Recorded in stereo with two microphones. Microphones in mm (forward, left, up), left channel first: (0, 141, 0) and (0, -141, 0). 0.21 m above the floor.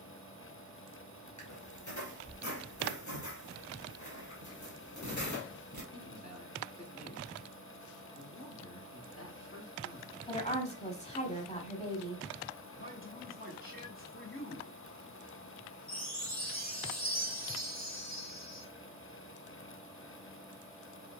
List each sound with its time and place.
1.4 s a squeak: 75° left (ahead or behind), 2.5 m
5.9 s a man speaking: 55° left (ahead or behind), 2.5 m
10.3 s a woman speaking: 20° left (ahead or behind), 1.0 m
12.8 s a man speaking: 40° left (ahead or behind), 1.4 m
15.9 s a chime: 60° left (ahead or behind), 1.4 m